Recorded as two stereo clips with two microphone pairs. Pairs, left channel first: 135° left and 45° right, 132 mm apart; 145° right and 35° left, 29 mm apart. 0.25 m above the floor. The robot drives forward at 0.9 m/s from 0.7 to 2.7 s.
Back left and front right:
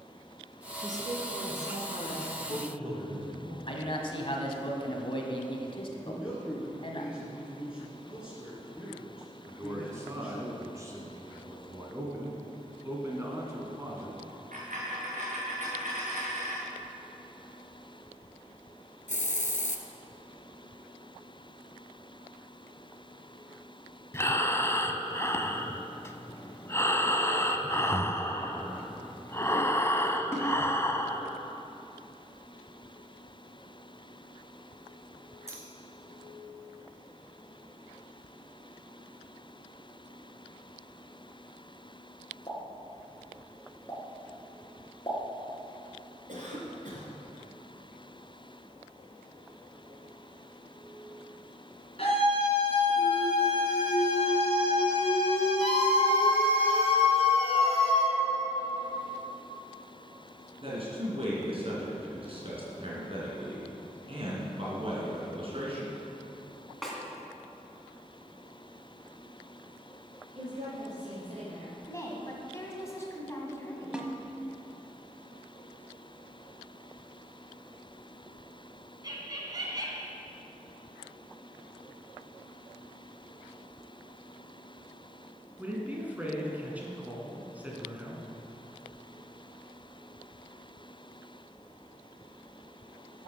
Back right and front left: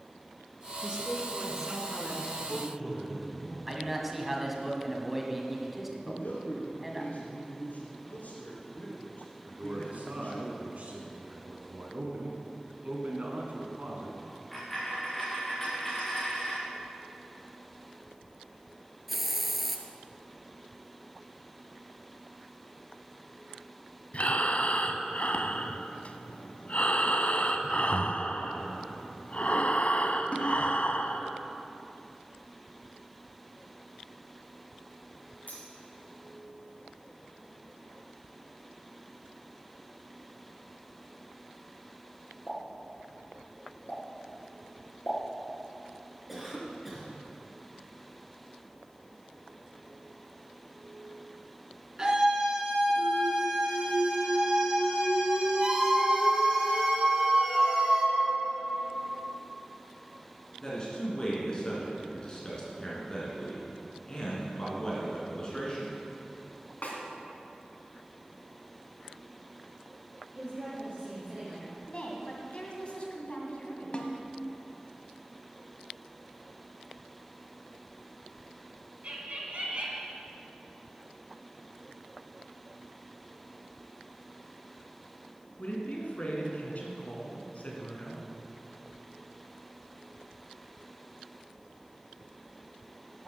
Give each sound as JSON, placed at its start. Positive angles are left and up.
{"t": 0.8, "sound": "a woman speaking", "azimuth_deg": -30, "distance_m": 3.0}
{"t": 2.3, "sound": "a man speaking", "azimuth_deg": -40, "distance_m": 2.5}
{"t": 3.7, "sound": "a man speaking", "azimuth_deg": 120, "distance_m": 1.5}
{"t": 6.0, "sound": "a man speaking", "azimuth_deg": -130, "distance_m": 2.5}
{"t": 9.5, "sound": "a man speaking", "azimuth_deg": 20, "distance_m": 1.7}
{"t": 14.3, "sound": "a dropped coin", "azimuth_deg": -60, "distance_m": 3.0}
{"t": 19.1, "sound": "a hiss", "azimuth_deg": 125, "distance_m": 0.9}
{"t": 24.1, "sound": "breathing", "azimuth_deg": -160, "distance_m": 0.6}
{"t": 30.3, "sound": "a snare drum", "azimuth_deg": -160, "distance_m": 2.5}
{"t": 35.5, "sound": "scissors", "azimuth_deg": -110, "distance_m": 3.5}
{"t": 42.5, "sound": "a pop", "azimuth_deg": -160, "distance_m": 1.8}
{"t": 46.3, "sound": "a cough", "azimuth_deg": -45, "distance_m": 3.5}
{"t": 52.0, "sound": "a scream", "azimuth_deg": 100, "distance_m": 3.0}
{"t": 60.6, "sound": "a man speaking", "azimuth_deg": -80, "distance_m": 3.0}
{"t": 66.8, "sound": "a snare drum", "azimuth_deg": -135, "distance_m": 2.0}
{"t": 70.3, "sound": "a woman speaking", "azimuth_deg": 0, "distance_m": 4.0}
{"t": 71.9, "sound": "a woman speaking", "azimuth_deg": -165, "distance_m": 2.0}
{"t": 73.9, "sound": "a snare drum", "azimuth_deg": -120, "distance_m": 1.2}
{"t": 79.0, "sound": "laughter", "azimuth_deg": 10, "distance_m": 1.9}
{"t": 85.6, "sound": "a man speaking", "azimuth_deg": -120, "distance_m": 2.5}